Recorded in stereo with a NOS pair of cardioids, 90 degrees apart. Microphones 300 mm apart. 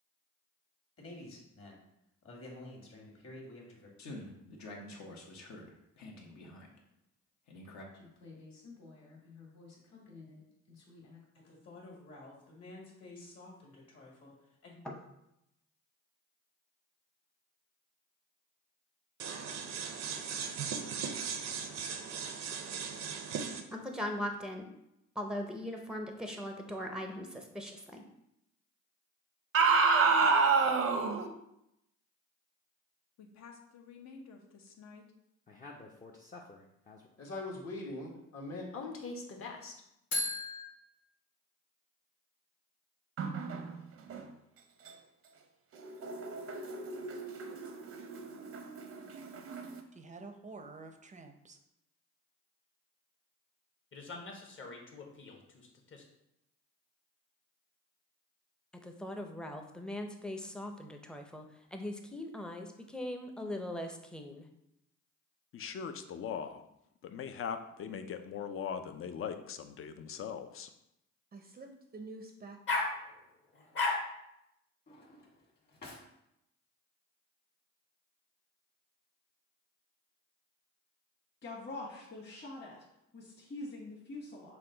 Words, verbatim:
The Navy's men of the Hellenes during the period we have traversed. Soon the dragon's horse was heard panting behind, and he cried. She played a simple air, and her voice accompanied it in sweet accents. At the thought of Ralph, the man's face softened a trifle, and Uncle John walked in, although the uniformed official at the door eyed him suspiciously. Oh! We passed the remainder of this night. I had therefore to suffer, as... As I was waiting, a man... Own taste the best. She had a horror of tramps. It is unnecessary to appeal to statistics. At the thought of Ralph, the man's face softened a trifle, and his keen eyes became a little less keen. Be sure it's the law, but mayhap they may get more law than they like some day themselves. I slipped the noose back. Gavroche, though shot at, was teasing the fuselage.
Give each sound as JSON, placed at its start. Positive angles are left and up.
{"t": 1.0, "sound": "a man speaking", "azimuth_deg": 45, "distance_m": 1.7}
{"t": 4.0, "sound": "a man speaking", "azimuth_deg": 70, "distance_m": 1.2}
{"t": 7.9, "sound": "a woman speaking", "azimuth_deg": 60, "distance_m": 1.9}
{"t": 11.3, "sound": "a woman speaking", "azimuth_deg": 55, "distance_m": 1.9}
{"t": 14.8, "sound": "knocking", "azimuth_deg": 5, "distance_m": 0.7}
{"t": 19.2, "sound": "scissors", "azimuth_deg": -65, "distance_m": 0.6}
{"t": 23.7, "sound": "a woman speaking", "azimuth_deg": 0, "distance_m": 0.6}
{"t": 29.5, "sound": "a scream", "azimuth_deg": -50, "distance_m": 0.6}
{"t": 33.2, "sound": "a woman speaking", "azimuth_deg": 65, "distance_m": 0.9}
{"t": 35.5, "sound": "a man speaking", "azimuth_deg": 25, "distance_m": 0.6}
{"t": 37.2, "sound": "a man speaking", "azimuth_deg": 60, "distance_m": 1.5}
{"t": 38.7, "sound": "a woman speaking", "azimuth_deg": 45, "distance_m": 1.1}
{"t": 40.1, "sound": "a buzzer", "azimuth_deg": 50, "distance_m": 1.3}
{"t": 43.2, "sound": "a running tap", "azimuth_deg": -50, "distance_m": 0.6}
{"t": 49.9, "sound": "a woman speaking", "azimuth_deg": -25, "distance_m": 0.6}
{"t": 53.9, "sound": "a man speaking", "azimuth_deg": 45, "distance_m": 1.1}
{"t": 58.7, "sound": "a woman speaking", "azimuth_deg": 5, "distance_m": 0.6}
{"t": 65.5, "sound": "a man speaking", "azimuth_deg": 50, "distance_m": 0.5}
{"t": 71.3, "sound": "a woman speaking", "azimuth_deg": -30, "distance_m": 0.5}
{"t": 72.7, "sound": "a dog barking", "azimuth_deg": 40, "distance_m": 1.2}
{"t": 74.9, "sound": "a drawer", "azimuth_deg": 35, "distance_m": 1.4}
{"t": 81.4, "sound": "a woman speaking", "azimuth_deg": 35, "distance_m": 1.5}